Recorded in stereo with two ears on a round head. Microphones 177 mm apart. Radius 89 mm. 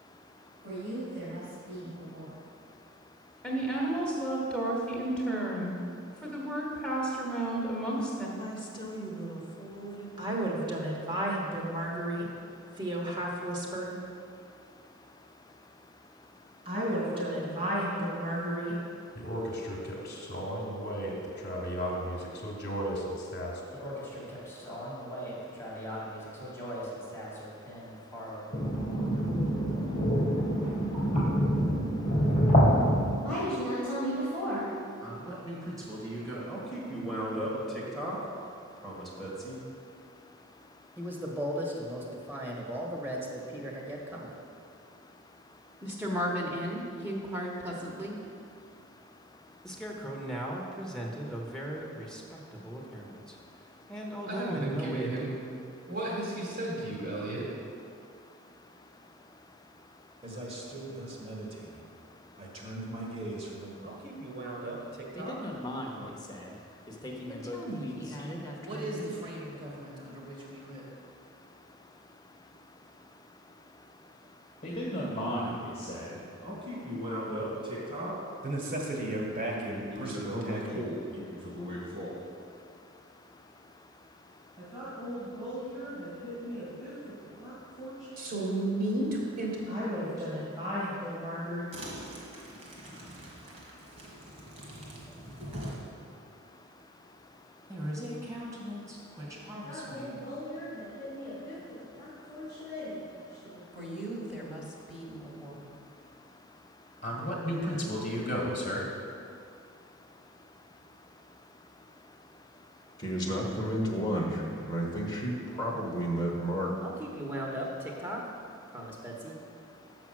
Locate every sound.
0.6 s a woman speaking: 55° right (ahead or behind), 2.5 m
3.4 s a woman speaking: 5° left (ahead or behind), 1.4 m
8.4 s a woman speaking: 25° left (ahead or behind), 1.3 m
10.2 s a woman speaking: 20° right (ahead or behind), 1.2 m
16.6 s a woman speaking: 30° right (ahead or behind), 3 m
19.1 s a man speaking: 40° left (ahead or behind), 1.2 m
23.7 s a man speaking: 15° left (ahead or behind), 2.5 m
28.5 s breathing: 30° left (ahead or behind), 2.5 m
33.2 s a woman speaking: 5° left (ahead or behind), 2 m
35.0 s a man speaking: 20° right (ahead or behind), 3 m
36.5 s a man speaking: centre (ahead or behind), 2 m
41.0 s a man speaking: 10° right (ahead or behind), 1.4 m
45.8 s a woman speaking: 10° right (ahead or behind), 0.9 m
49.6 s a man speaking: 5° left (ahead or behind), 1.0 m
54.3 s a man speaking: 50° right (ahead or behind), 2 m
60.2 s a man speaking: 30° right (ahead or behind), 1.6 m
63.8 s a man speaking: 55° right (ahead or behind), 1.6 m
65.2 s a man speaking: 20° left (ahead or behind), 0.8 m
67.3 s a woman speaking: 15° left (ahead or behind), 1.2 m
68.6 s a man speaking: 25° right (ahead or behind), 2 m
74.6 s a man speaking: 35° left (ahead or behind), 1.6 m
76.4 s a man speaking: 25° right (ahead or behind), 3 m
78.4 s a man speaking: 45° right (ahead or behind), 1.5 m
79.9 s a man speaking: 30° right (ahead or behind), 2.5 m
84.6 s a woman speaking: 5° right (ahead or behind), 2.5 m
88.2 s a woman speaking: 45° right (ahead or behind), 2.0 m
89.7 s a woman speaking: 20° right (ahead or behind), 2 m
91.7 s crumpling: 30° right (ahead or behind), 1.7 m
97.7 s a woman speaking: 15° right (ahead or behind), 2.5 m
99.5 s a woman speaking: 20° left (ahead or behind), 2.5 m
103.7 s a woman speaking: 5° left (ahead or behind), 1.2 m
107.0 s a man speaking: 40° left (ahead or behind), 1.9 m
113.0 s a man speaking: 20° left (ahead or behind), 1.0 m
116.8 s a man speaking: 10° right (ahead or behind), 1.0 m